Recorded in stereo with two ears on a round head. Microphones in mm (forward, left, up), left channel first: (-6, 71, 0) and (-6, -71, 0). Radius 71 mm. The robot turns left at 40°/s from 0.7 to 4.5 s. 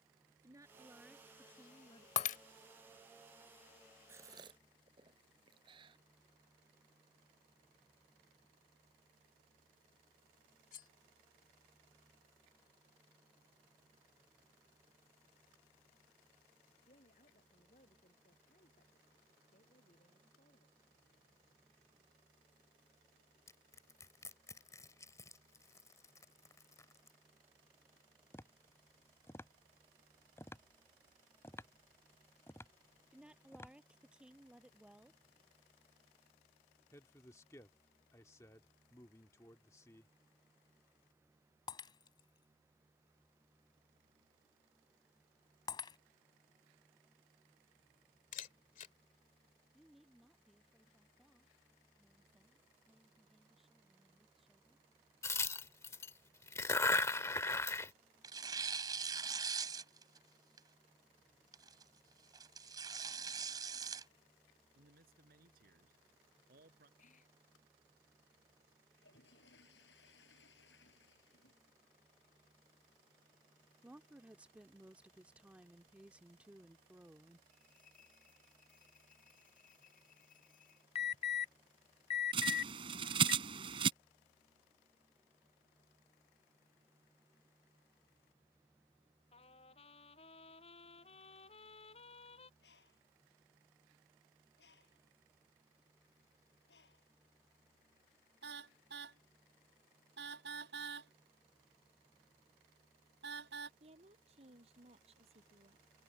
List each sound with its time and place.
0.4 s a woman speaking: 160° right; by 2.1 s 145° left
2.2 s breaking glass: 45° left (ahead or behind); by 2.4 s 55° left (ahead or behind)
4.1 s a gasp: 15° right (ahead or behind); by 6.0 s 30° right (ahead or behind)
10.7 s cutlery clinking: 55° left (ahead or behind)
16.9 s a woman speaking: 45° left (ahead or behind)
23.5 s crushing: 20° left (ahead or behind)
28.3 s tapping: 15° left (ahead or behind)
33.1 s a woman speaking: 5° right (ahead or behind)
36.9 s a man speaking: 20° left (ahead or behind)
41.7 s breaking glass: 30° left (ahead or behind)
48.3 s a camera shutter: 55° left (ahead or behind)
49.7 s a woman speaking: centre (ahead or behind)
55.2 s a crack: 20° left (ahead or behind)
58.2 s tearing paper: 25° right (ahead or behind)
64.8 s a man speaking: 60° right (ahead or behind)
67.0 s whispering: 55° left (ahead or behind)
68.9 s a toilet flushing: 85° left
73.8 s a woman speaking: 10° right (ahead or behind)
77.5 s a bell: 55° left (ahead or behind)
81.0 s an alarm: 40° left (ahead or behind)
82.3 s a bird: 35° right (ahead or behind)
89.3 s a trumpet: 35° left (ahead or behind)
92.6 s a bird: 80° left
98.4 s a car horn: 75° right (ahead or behind)
103.8 s a woman speaking: 40° right (ahead or behind)